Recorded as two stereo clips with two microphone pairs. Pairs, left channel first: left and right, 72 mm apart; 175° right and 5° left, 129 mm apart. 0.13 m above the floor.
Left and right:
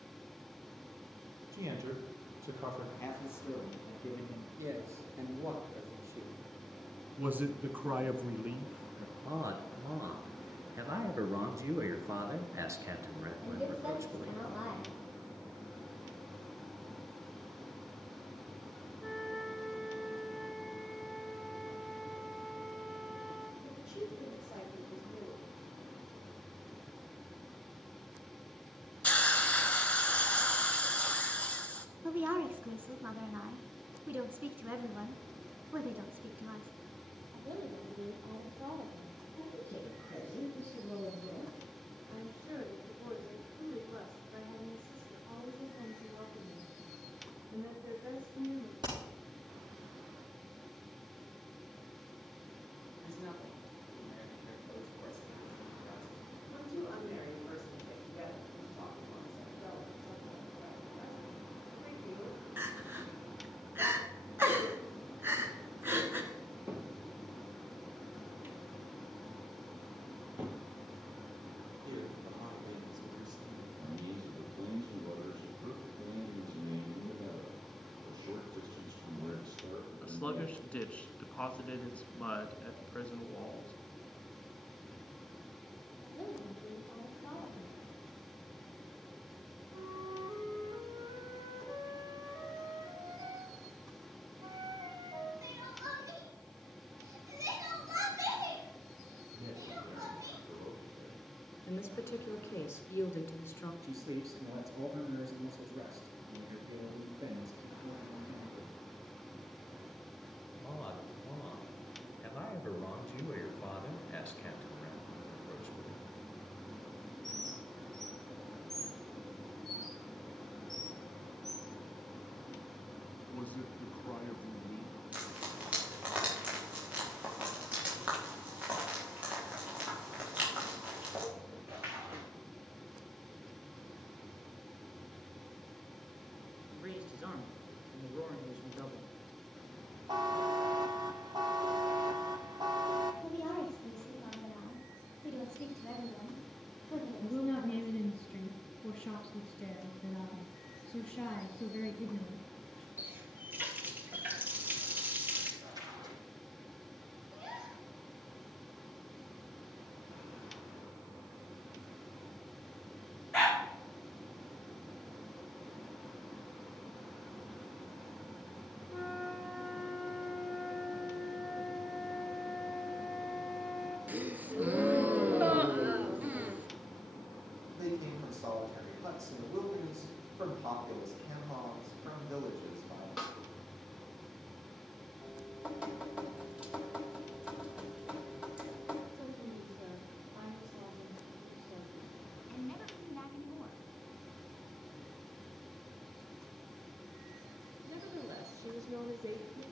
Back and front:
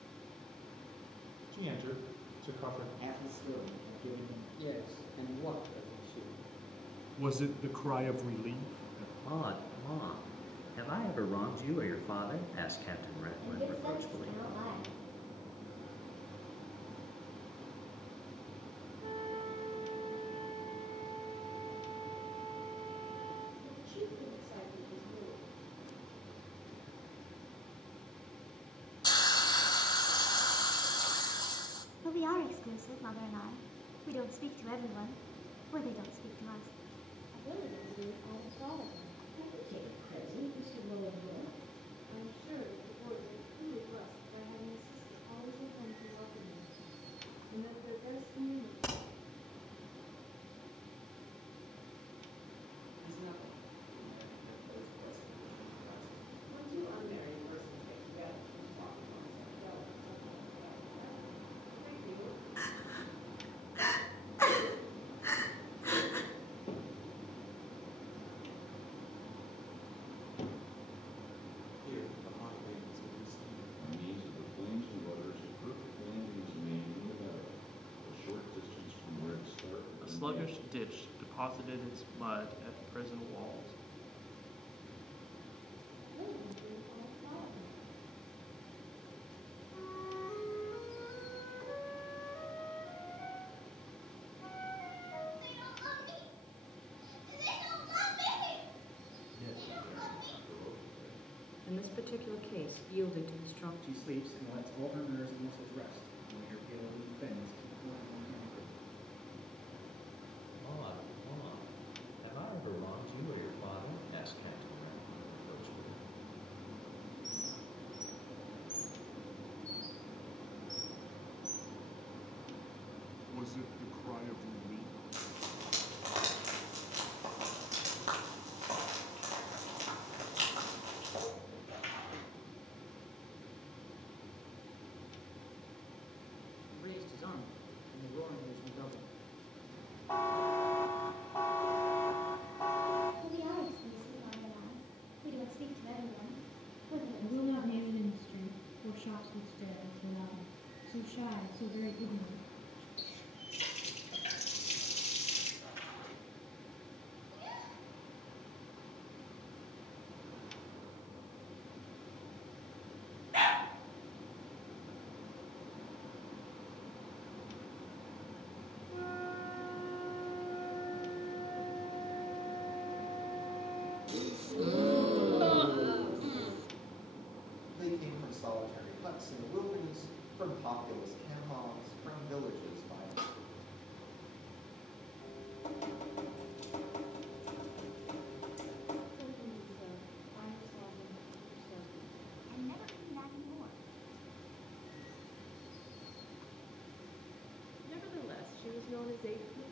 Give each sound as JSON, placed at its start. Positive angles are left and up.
{"t": 1.5, "sound": "a man speaking", "azimuth_deg": -45, "distance_m": 3.0}
{"t": 3.0, "sound": "a man speaking", "azimuth_deg": 35, "distance_m": 3.5}
{"t": 4.6, "sound": "a man speaking", "azimuth_deg": -130, "distance_m": 3.0}
{"t": 7.2, "sound": "a man speaking", "azimuth_deg": -75, "distance_m": 1.1}
{"t": 9.2, "sound": "a man speaking", "azimuth_deg": -115, "distance_m": 1.7}
{"t": 13.4, "sound": "a woman speaking", "azimuth_deg": -20, "distance_m": 4.5}
{"t": 19.0, "sound": "a flute", "azimuth_deg": -10, "distance_m": 0.8}
{"t": 23.6, "sound": "a woman speaking", "azimuth_deg": -10, "distance_m": 7.0}
{"t": 29.0, "sound": "a hiss", "azimuth_deg": 150, "distance_m": 1.1}
{"t": 32.0, "sound": "a woman speaking", "azimuth_deg": -120, "distance_m": 1.2}
{"t": 37.3, "sound": "a woman speaking", "azimuth_deg": -70, "distance_m": 3.5}
{"t": 39.4, "sound": "a woman speaking", "azimuth_deg": 25, "distance_m": 5.5}
{"t": 42.1, "sound": "a woman speaking", "azimuth_deg": -20, "distance_m": 8.0}
{"t": 48.8, "sound": "hammering", "azimuth_deg": -85, "distance_m": 7.0}
{"t": 53.0, "sound": "a man speaking", "azimuth_deg": 10, "distance_m": 8.0}
{"t": 56.5, "sound": "a woman speaking", "azimuth_deg": 0, "distance_m": 7.0}
{"t": 62.6, "sound": "crying", "azimuth_deg": -120, "distance_m": 2.0}
{"t": 66.7, "sound": "a cupboard door", "azimuth_deg": -150, "distance_m": 1.3}
{"t": 71.8, "sound": "a man speaking", "azimuth_deg": -100, "distance_m": 5.0}
{"t": 73.8, "sound": "a man speaking", "azimuth_deg": -80, "distance_m": 4.0}
{"t": 80.0, "sound": "a man speaking", "azimuth_deg": 80, "distance_m": 1.1}
{"t": 86.0, "sound": "a woman speaking", "azimuth_deg": 10, "distance_m": 5.5}
{"t": 89.7, "sound": "a flute", "azimuth_deg": -100, "distance_m": 5.0}
{"t": 95.4, "sound": "crying", "azimuth_deg": -50, "distance_m": 3.0}
{"t": 99.3, "sound": "a man speaking", "azimuth_deg": -70, "distance_m": 3.5}
{"t": 101.7, "sound": "a woman speaking", "azimuth_deg": 115, "distance_m": 1.3}
{"t": 103.8, "sound": "a man speaking", "azimuth_deg": -75, "distance_m": 2.5}
{"t": 110.6, "sound": "a man speaking", "azimuth_deg": 170, "distance_m": 2.0}
{"t": 117.2, "sound": "a bird", "azimuth_deg": 5, "distance_m": 3.5}
{"t": 123.3, "sound": "a man speaking", "azimuth_deg": 95, "distance_m": 1.1}
{"t": 125.1, "sound": "frying", "azimuth_deg": -20, "distance_m": 6.5}
{"t": 131.7, "sound": "a splash", "azimuth_deg": -30, "distance_m": 3.5}
{"t": 136.7, "sound": "a man speaking", "azimuth_deg": -155, "distance_m": 1.9}
{"t": 140.1, "sound": "a buzzer", "azimuth_deg": -105, "distance_m": 1.4}
{"t": 143.2, "sound": "a woman speaking", "azimuth_deg": 10, "distance_m": 4.0}
{"t": 147.2, "sound": "a woman speaking", "azimuth_deg": 170, "distance_m": 2.5}
{"t": 153.0, "sound": "a running tap", "azimuth_deg": -150, "distance_m": 2.0}
{"t": 155.6, "sound": "a splash", "azimuth_deg": -65, "distance_m": 7.0}
{"t": 157.3, "sound": "a gasp", "azimuth_deg": -15, "distance_m": 2.0}
{"t": 163.3, "sound": "a dog barking", "azimuth_deg": 10, "distance_m": 4.5}
{"t": 168.9, "sound": "a flute", "azimuth_deg": -175, "distance_m": 1.7}
{"t": 174.1, "sound": "a gasp", "azimuth_deg": -25, "distance_m": 0.6}
{"t": 177.8, "sound": "a man speaking", "azimuth_deg": -50, "distance_m": 6.0}
{"t": 183.2, "sound": "a snare drum", "azimuth_deg": 0, "distance_m": 3.5}
{"t": 185.2, "sound": "dripping", "azimuth_deg": -165, "distance_m": 2.5}
{"t": 189.1, "sound": "a woman speaking", "azimuth_deg": -110, "distance_m": 3.5}
{"t": 192.5, "sound": "a woman speaking", "azimuth_deg": 25, "distance_m": 1.5}
{"t": 197.9, "sound": "a woman speaking", "azimuth_deg": -100, "distance_m": 2.0}